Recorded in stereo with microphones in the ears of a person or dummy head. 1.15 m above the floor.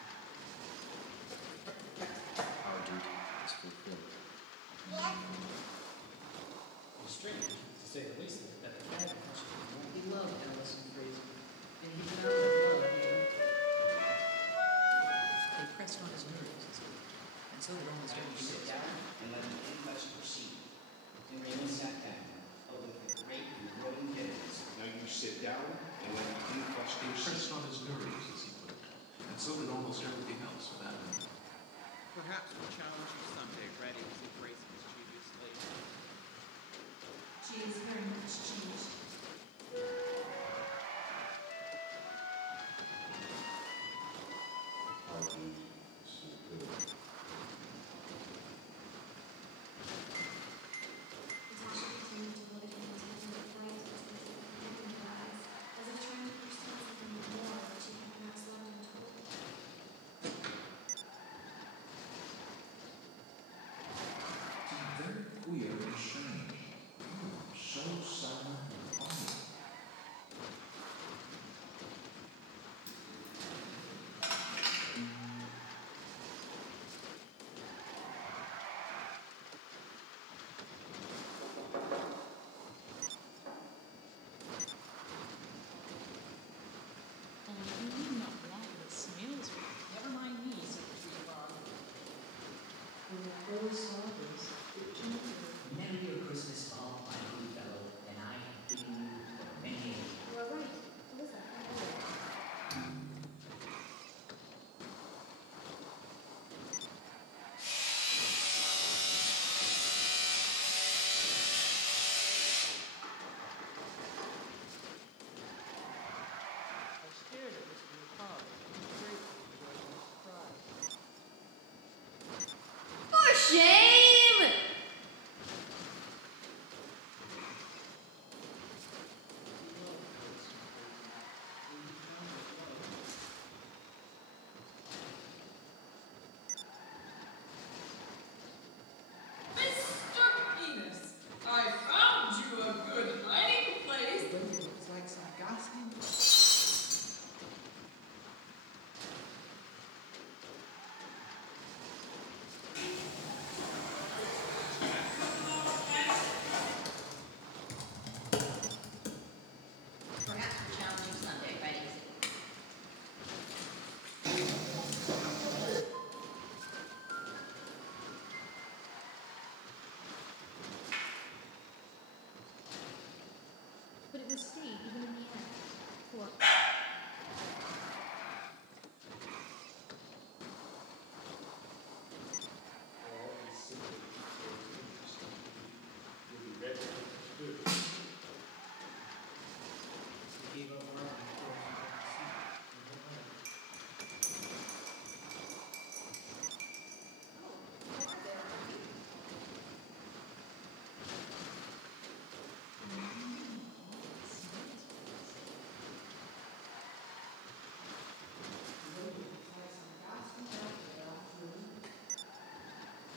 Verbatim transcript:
Our duty is fulfilled. It's strange, to say the least, that the cat won't be loved Allison Fraser, and he found her love, you know. They pressed on his nerves, and so did almost everything. Sit down and let the inquest proceed. And Raymond sat down, filled with a great and growing bitterness. Now you sit down and let the inquest proceed. They pressed on his nerves, as he put it, and so did almost everything else about him. Perhaps we'll challenge you someday, Reddy was embracing his previous slaves. She is very much changed. Our duty is fulfilled. Natasha continued to look at him until the light was in her eyes, as if trying to perceive something more that she had perhaps left untold. Very queer and strange. So silent and quiet. Only not like the smells. Never mind me, said the tree frog. When the crow saw this, it came to her. Merry your Christmas fall, my good fellow, and I have given you many. You are right. Listen, I know it. I stared at Mister McCall, grateful for joyful surprise. For shame! But it was stayed even in the end. For all these symbols are interesting. You'll be ready to do it. He gave up running before he got to see Oh, how are they?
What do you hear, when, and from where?
1.3 s footsteps: 15° left (ahead or behind), 2.5 m; by 2.5 s centre (ahead or behind), 3.5 m
2.6 s a man speaking: 75° left (ahead or behind), 1.0 m
4.8 s a child speaking: 20° right (ahead or behind), 0.8 m
7.0 s a man speaking: 35° left (ahead or behind), 3 m
9.9 s a man speaking: 75° left (ahead or behind), 2.5 m
12.2 s a flute: 75° left (ahead or behind), 1.4 m
15.6 s a woman speaking: 70° right (ahead or behind), 1.0 m
18.1 s a man speaking: 35° right (ahead or behind), 4 m
24.8 s a man speaking: 40° left (ahead or behind), 2 m
27.0 s a woman speaking: 5° left (ahead or behind), 2.5 m
32.1 s a woman speaking: 50° left (ahead or behind), 0.6 m
37.4 s a woman speaking: 55° right (ahead or behind), 2.5 m
39.7 s a flute: 35° left (ahead or behind), 1.3 m
45.1 s a man speaking: 10° right (ahead or behind), 3.5 m
50.1 s a microwave: 70° right (ahead or behind), 0.5 m
51.5 s a woman speaking: 80° right, 3.5 m
60.2 s a whoosh: 45° right (ahead or behind), 0.8 m
64.7 s a man speaking: 35° right (ahead or behind), 1.6 m
69.0 s a pop: 5° left (ahead or behind), 1.0 m
72.9 s a dropped coin: 20° right (ahead or behind), 2.5 m
75.0 s a guitar: 60° left (ahead or behind), 1.0 m
81.2 s knocking: 80° right, 3 m
87.5 s a woman speaking: 5° right (ahead or behind), 0.7 m
89.9 s a woman speaking: 20° left (ahead or behind), 1.8 m
93.1 s a woman speaking: 40° right (ahead or behind), 4 m
95.6 s a man speaking: 10° left (ahead or behind), 4 m
100.2 s a woman speaking: 25° left (ahead or behind), 2.0 m
102.7 s a thud: 60° right (ahead or behind), 1.0 m
107.6 s hammering: 40° left (ahead or behind), 2.5 m
113.0 s knocking: 70° right (ahead or behind), 4.5 m
117.0 s a woman speaking: 10° left (ahead or behind), 0.8 m
123.1 s a shout: 65° right (ahead or behind), 0.5 m
129.6 s a man speaking: 85° left, 1.8 m
133.1 s tearing paper: 45° left (ahead or behind), 2.0 m
139.6 s a shout: 45° left (ahead or behind), 3 m
144.2 s a woman speaking: 65° left (ahead or behind), 1.9 m
146.0 s breaking glass: 20° left (ahead or behind), 2.5 m
152.8 s a zipper: 65° left (ahead or behind), 1.6 m
156.8 s typing on a keyboard: 45° left (ahead or behind), 0.9 m
160.3 s a woman speaking: 55° right (ahead or behind), 4.5 m
162.2 s a clink: 40° left (ahead or behind), 1.0 m
164.2 s a zipper: 25° right (ahead or behind), 0.5 m
165.9 s a piano: 40° right (ahead or behind), 2.5 m
170.9 s a clap: 75° right (ahead or behind), 3 m
174.1 s a woman speaking: 25° left (ahead or behind), 0.5 m
176.4 s a dog barking: 65° left (ahead or behind), 2.5 m
183.0 s a man speaking: centre (ahead or behind), 4 m
187.7 s a snare drum: 10° right (ahead or behind), 0.9 m
190.4 s a man speaking: 55° left (ahead or behind), 4 m
193.4 s cutlery clinking: 70° right (ahead or behind), 1.2 m
197.3 s a woman speaking: 35° right (ahead or behind), 4.5 m
202.8 s a woman speaking: 80° left, 3.5 m
208.8 s a woman speaking: 30° right (ahead or behind), 4.5 m
211.8 s boiling: 10° left (ahead or behind), 2.5 m